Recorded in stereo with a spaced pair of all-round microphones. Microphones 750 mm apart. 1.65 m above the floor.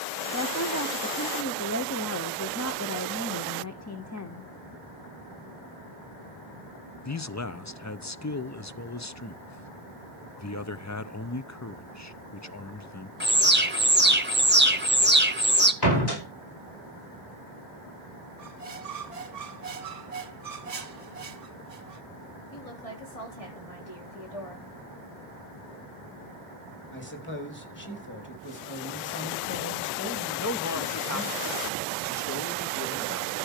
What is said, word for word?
While somehow the company's lazy knowledge was not what I remembered in nineteen ten. These last had skill as well as strength. The other had only courage, which armed them. You look like a sultana, my dear Theodora. I suppose she thought it was only some sort of no harm to happen. She slowly began about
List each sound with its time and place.
0.3 s a woman speaking: 20° left (ahead or behind), 0.8 m
7.0 s a man speaking: 25° left (ahead or behind), 0.7 m
13.2 s an alarm: 15° right (ahead or behind), 1.5 m
15.8 s a door slam: 30° left (ahead or behind), 5 m
18.4 s a squeak: 55° right (ahead or behind), 1.0 m
22.5 s a woman speaking: 50° left (ahead or behind), 4.5 m
26.9 s a man speaking: 15° left (ahead or behind), 3.5 m
30.4 s a man speaking: 25° left (ahead or behind), 2.0 m